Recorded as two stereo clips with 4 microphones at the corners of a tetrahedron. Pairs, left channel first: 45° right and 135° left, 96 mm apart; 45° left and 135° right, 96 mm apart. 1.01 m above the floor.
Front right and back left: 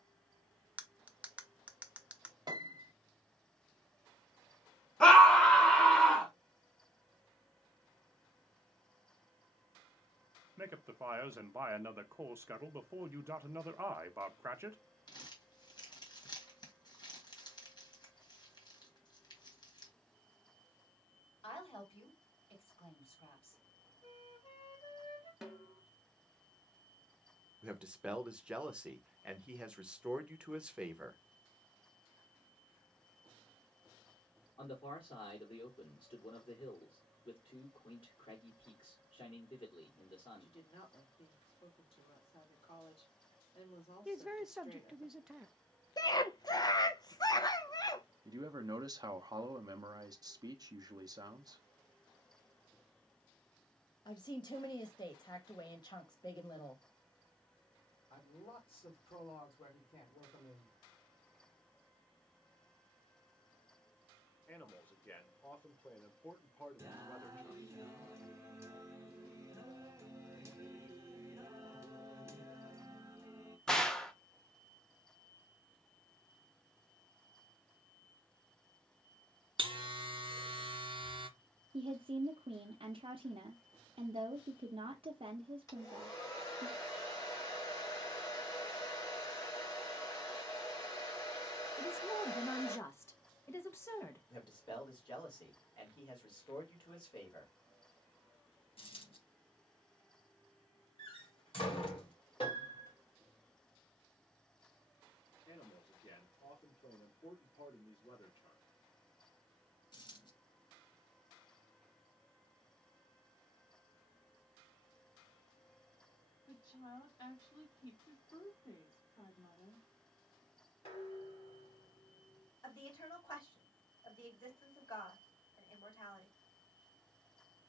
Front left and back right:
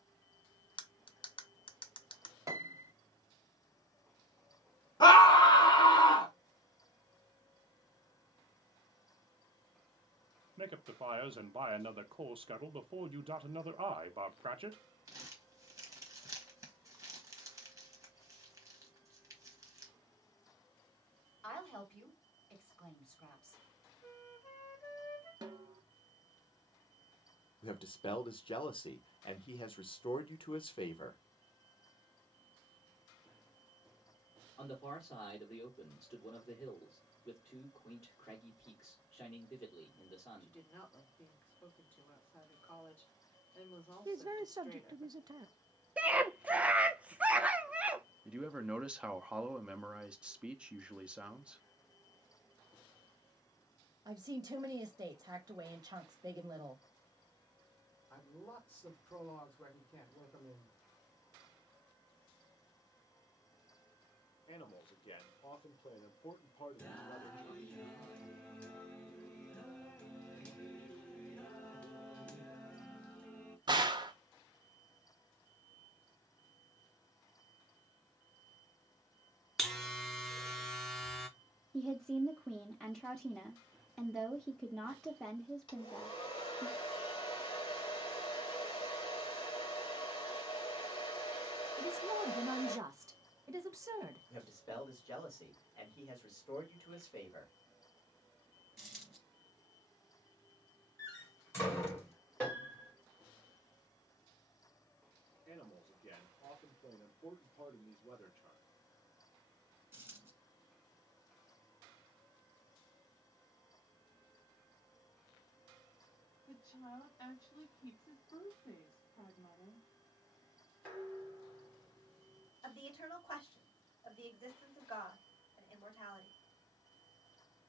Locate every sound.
0.8 s cutlery clinking: 60° left, 0.5 m
2.5 s a piano: 170° left, 0.7 m
5.0 s a scream: 35° left, 1.0 m
10.6 s a man speaking: 160° right, 0.6 m
15.1 s crumpling: 80° right, 1.4 m
21.4 s a woman speaking: 30° right, 3 m
24.0 s a flute: 20° right, 1.4 m
25.4 s a snare drum: 140° right, 0.8 m
27.6 s a man speaking: 55° left, 0.7 m
34.6 s a man speaking: 15° right, 2.5 m
40.4 s a woman speaking: 25° right, 2 m
44.0 s a man speaking: 145° right, 0.6 m
46.0 s a scream: 60° right, 0.6 m
48.2 s a man speaking: 150° left, 0.6 m
54.0 s a woman speaking: 85° right, 1.3 m
58.1 s a man speaking: 30° right, 3 m
64.5 s a man speaking: 25° left, 1.0 m
66.8 s singing: 110° left, 0.9 m
73.7 s a gunshot: 125° right, 0.6 m
79.6 s a buzzer: 130° left, 0.8 m
81.7 s a woman speaking: 130° left, 0.6 m
85.7 s a hair dryer: 10° left, 1.7 m
91.8 s a woman speaking: 95° right, 0.8 m
94.3 s a man speaking: 5° right, 2.5 m
98.8 s a dropped coin: 40° right, 2 m
101.0 s a door slam: 20° right, 3 m
102.4 s a piano: 35° right, 1.8 m
105.5 s a man speaking: 15° right, 2 m
109.9 s a dropped coin: 70° right, 1.5 m
116.5 s a woman speaking: straight ahead, 1.6 m
120.8 s dishes clattering: 30° right, 2.0 m
122.6 s a woman speaking: straight ahead, 3 m